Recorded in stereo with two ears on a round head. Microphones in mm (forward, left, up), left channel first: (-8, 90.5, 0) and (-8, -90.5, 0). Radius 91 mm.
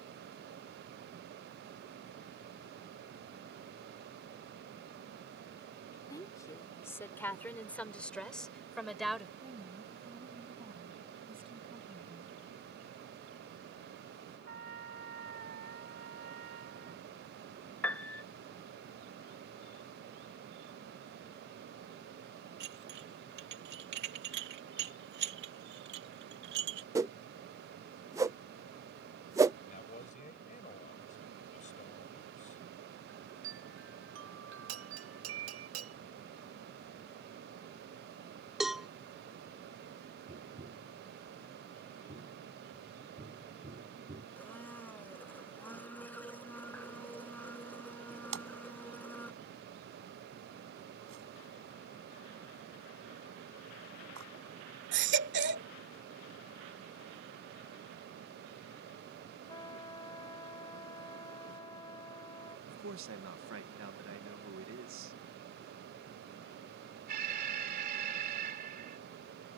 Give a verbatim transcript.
Thank you, said Catherine in some distress, from a doubt of... Of course I'm not frightened now that I know who it is.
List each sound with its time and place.
6.1 s a woman speaking: 20° left (ahead or behind); by 9.3 s centre (ahead or behind)
9.4 s a woman speaking: 30° right (ahead or behind)
14.5 s a trumpet: 50° right (ahead or behind)
17.8 s a piano: 5° left (ahead or behind)
22.6 s dishes clattering: 60° right (ahead or behind)
26.9 s a whoosh: 15° right (ahead or behind)
29.7 s a man speaking: 40° left (ahead or behind)
33.1 s a chime: 70° right (ahead or behind)
34.7 s a bell: 75° right (ahead or behind)
38.6 s a cowbell: centre (ahead or behind)
40.3 s tapping: 35° right (ahead or behind)
44.4 s a blender: 10° left (ahead or behind)
48.3 s a splash: 75° right (ahead or behind)
54.9 s a baby crying: 60° right (ahead or behind)
59.5 s a trumpet: 20° left (ahead or behind)
62.7 s a man speaking: 75° right (ahead or behind)
67.1 s an alarm: 45° right (ahead or behind)